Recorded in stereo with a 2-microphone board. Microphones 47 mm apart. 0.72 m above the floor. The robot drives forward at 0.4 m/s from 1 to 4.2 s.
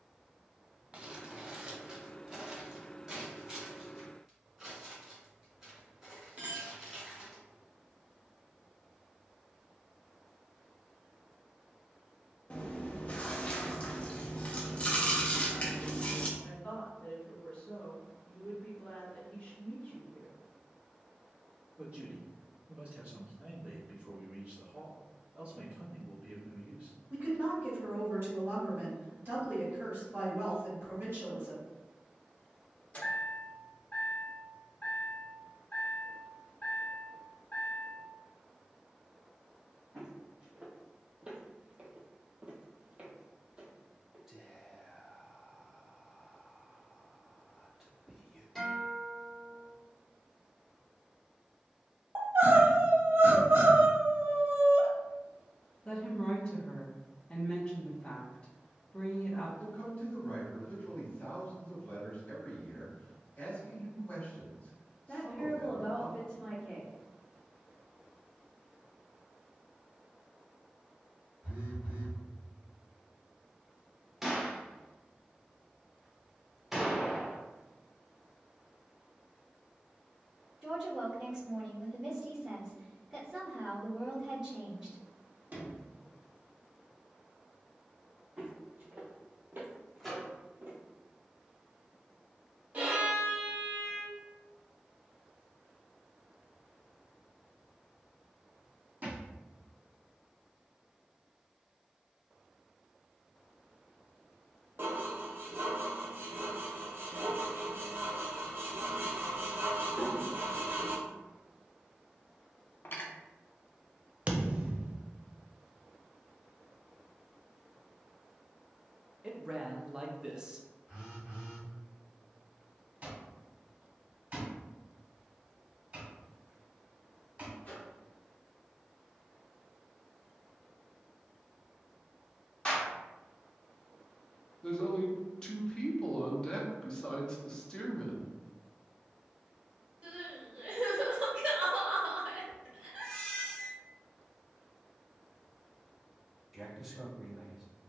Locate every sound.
0.9 s crumpling: 30° right (ahead or behind), 0.7 m; by 7.4 s 10° right (ahead or behind), 1.9 m
6.4 s a clink: 35° right (ahead or behind), 1.0 m
12.5 s chewing: 30° left (ahead or behind), 0.6 m
16.4 s a woman speaking: 30° left (ahead or behind), 1.1 m
21.8 s a man speaking: 30° right (ahead or behind), 1.2 m
27.1 s a woman speaking: 60° right (ahead or behind), 1.4 m
32.9 s a chime: 35° left (ahead or behind), 1.2 m
39.9 s footsteps: 15° right (ahead or behind), 1.5 m; by 44.2 s 20° right (ahead or behind), 1.2 m
44.3 s whispering: 10° right (ahead or behind), 1.4 m
48.5 s a guitar: 10° left (ahead or behind), 1.6 m
52.1 s crying: 60° right (ahead or behind), 0.8 m
55.9 s a woman speaking: 25° left (ahead or behind), 0.7 m
59.6 s a man speaking: 40° left (ahead or behind), 1.7 m
65.1 s a woman speaking: 15° left (ahead or behind), 1.7 m
71.4 s a phone buzzing: 30° right (ahead or behind), 1.9 m
74.2 s a gunshot: 5° right (ahead or behind), 1.0 m
80.6 s a woman speaking: 10° right (ahead or behind), 1.9 m
85.5 s a sliding door: 45° right (ahead or behind), 1.1 m
88.4 s footsteps: 30° right (ahead or behind), 1.9 m; by 90.8 s 55° right (ahead or behind), 1.2 m
90.0 s a microwave: 5° left (ahead or behind), 0.9 m
92.7 s a violin: 30° right (ahead or behind), 1.8 m
99.0 s a thud: 35° right (ahead or behind), 1.9 m
104.8 s dishes clattering: 55° right (ahead or behind), 0.6 m
110.0 s dishes clattering: 40° left (ahead or behind), 1.1 m
112.8 s cutlery clinking: 55° left (ahead or behind), 0.5 m
114.3 s a thud: 35° right (ahead or behind), 0.5 m
119.2 s a man speaking: 20° right (ahead or behind), 0.6 m
120.9 s a phone buzzing: 25° right (ahead or behind), 2.0 m
123.0 s an alarm clock: 35° right (ahead or behind), 2.0 m
127.6 s a microwave: 40° left (ahead or behind), 1.1 m
132.7 s a clap: 25° left (ahead or behind), 1.3 m
134.6 s a woman speaking: 15° left (ahead or behind), 0.8 m
140.0 s crying: 25° right (ahead or behind), 1.9 m
143.0 s a squeak: 30° left (ahead or behind), 1.5 m
146.5 s a man speaking: 5° right (ahead or behind), 0.8 m